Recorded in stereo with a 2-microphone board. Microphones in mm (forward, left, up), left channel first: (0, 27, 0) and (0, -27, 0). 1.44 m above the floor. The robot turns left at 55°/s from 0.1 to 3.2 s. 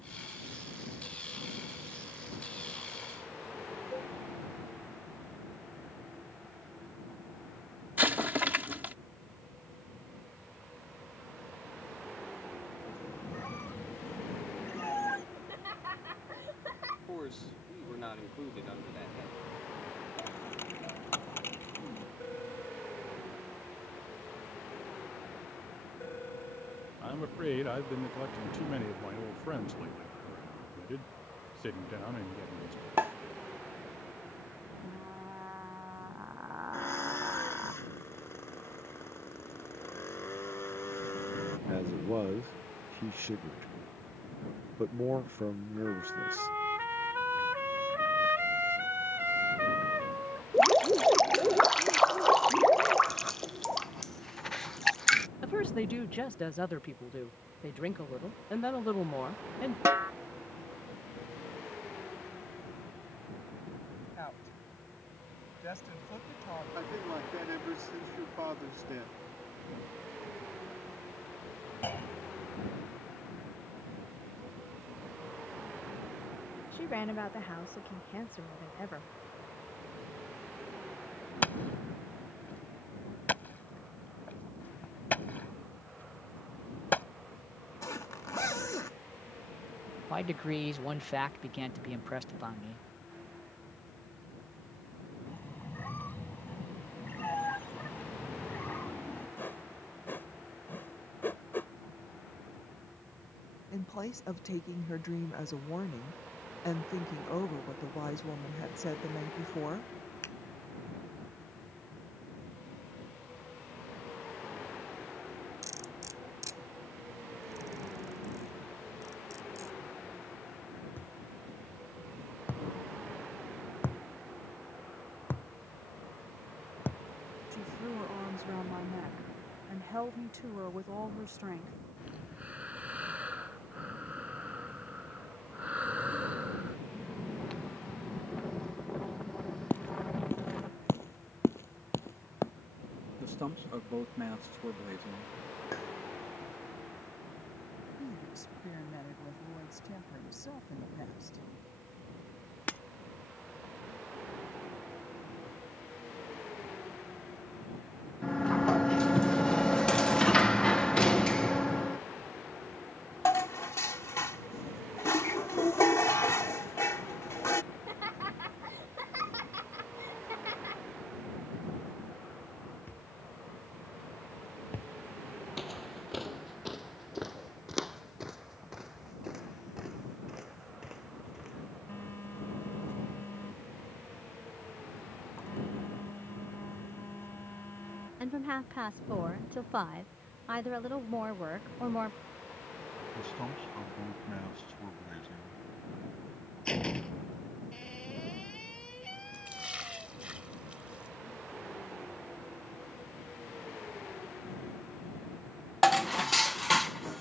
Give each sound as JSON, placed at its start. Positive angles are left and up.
{"t": 3.9, "sound": "a cowbell", "side_deg": 60}
{"t": 8.0, "sound": "an explosion", "side_deg": -35}
{"t": 12.8, "sound": "a squeak", "side_deg": 50}
{"t": 15.3, "sound": "laughter", "side_deg": -55}
{"t": 17.1, "sound": "a man speaking", "side_deg": 10}
{"t": 20.2, "sound": "a dropped coin", "side_deg": 45}
{"t": 22.2, "sound": "a phone ringing", "side_deg": 45}
{"t": 27.0, "sound": "a man speaking", "side_deg": 10}
{"t": 33.0, "sound": "a pop", "side_deg": -40}
{"t": 34.8, "sound": "frying", "side_deg": -45}
{"t": 36.7, "sound": "a drill", "side_deg": 50}
{"t": 41.7, "sound": "a man speaking", "side_deg": -45}
{"t": 45.9, "sound": "a trumpet", "side_deg": -45}
{"t": 50.5, "sound": "dripping", "side_deg": 5}
{"t": 55.4, "sound": "a woman speaking", "side_deg": 25}
{"t": 59.9, "sound": "a snare drum", "side_deg": -55}
{"t": 64.2, "sound": "a woman speaking", "side_deg": 55}
{"t": 66.8, "sound": "a man speaking", "side_deg": -65}
{"t": 71.8, "sound": "a clunk", "side_deg": 40}
{"t": 76.7, "sound": "a woman speaking", "side_deg": 40}
{"t": 81.4, "sound": "hammering", "side_deg": 35}
{"t": 87.8, "sound": "a zipper", "side_deg": 75}
{"t": 90.1, "sound": "a man speaking", "side_deg": -5}
{"t": 95.3, "sound": "a squeak", "side_deg": 40}
{"t": 99.4, "sound": "a whoosh", "side_deg": 40}
{"t": 103.7, "sound": "a woman speaking", "side_deg": 80}
{"t": 110.2, "sound": "a finger snap", "side_deg": 50}
{"t": 115.6, "sound": "cutlery clinking", "side_deg": -80}
{"t": 121.0, "sound": "a thud", "side_deg": 40}
{"t": 127.5, "sound": "a woman speaking", "side_deg": -60}
{"t": 132.0, "sound": "breathing", "side_deg": -25}
{"t": 136.9, "sound": "snoring", "side_deg": 15}
{"t": 139.7, "sound": "footsteps", "side_deg": 40}
{"t": 143.2, "sound": "a man speaking", "side_deg": -55}
{"t": 145.7, "sound": "a pop", "side_deg": 70}
{"t": 148.0, "sound": "a woman speaking", "side_deg": 75}
{"t": 152.7, "sound": "breaking glass", "side_deg": 35}
{"t": 158.2, "sound": "a sliding door", "side_deg": 15}
{"t": 163.2, "sound": "dishes clattering", "side_deg": 60}
{"t": 167.7, "sound": "laughter", "side_deg": -55}
{"t": 172.9, "sound": "a thud", "side_deg": 40}
{"t": 175.6, "sound": "footsteps", "side_deg": 0}
{"t": 181.9, "sound": "a phone buzzing", "side_deg": 45}
{"t": 188.2, "sound": "a woman speaking", "side_deg": -25}
{"t": 193.2, "sound": "a man speaking", "side_deg": 15}
{"t": 196.7, "sound": "a door slam", "side_deg": 15}
{"t": 199.3, "sound": "a splash", "side_deg": -20}
{"t": 205.8, "sound": "dishes clattering", "side_deg": 0}